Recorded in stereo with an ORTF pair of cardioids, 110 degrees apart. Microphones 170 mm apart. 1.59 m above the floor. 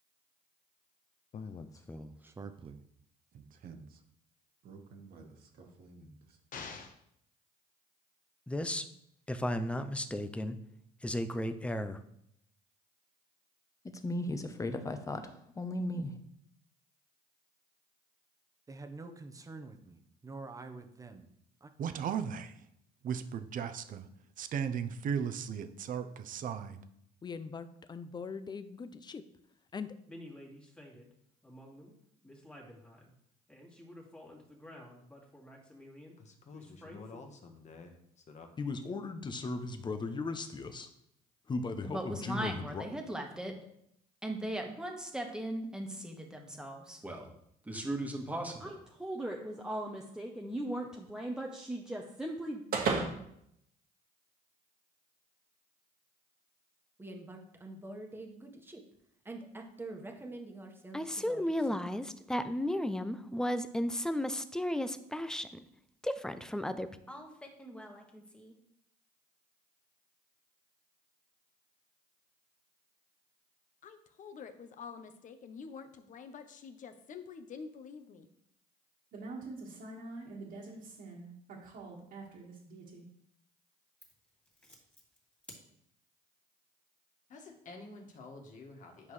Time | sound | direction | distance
1.3 | a man speaking | 40° left | 0.5 m
6.5 | an explosion | 55° left | 1.0 m
8.5 | a man speaking | 5° left | 0.6 m
13.8 | a woman speaking | 20° left | 0.9 m
18.7 | a man speaking | 20° right | 0.9 m
21.8 | a man speaking | 55° right | 0.7 m
27.2 | a woman speaking | 25° left | 0.5 m
30.1 | a man speaking | 5° left | 2.5 m
36.2 | a man speaking | 45° left | 1.4 m
38.6 | a man speaking | 30° left | 0.8 m
41.8 | a woman speaking | 5° right | 1.5 m
47.0 | a man speaking | 10° right | 1.5 m
48.6 | a woman speaking | 5° right | 0.8 m
52.7 | a door slam | 65° right | 1.7 m
57.0 | a woman speaking | 15° right | 1.4 m
60.9 | a woman speaking | 5° left | 0.5 m
67.1 | a woman speaking | 5° left | 1.5 m
73.8 | a woman speaking | 50° left | 0.9 m
79.1 | a woman speaking | 65° right | 1.9 m
84.0 | scissors | 10° left | 2.5 m
87.3 | a woman speaking | 50° left | 1.8 m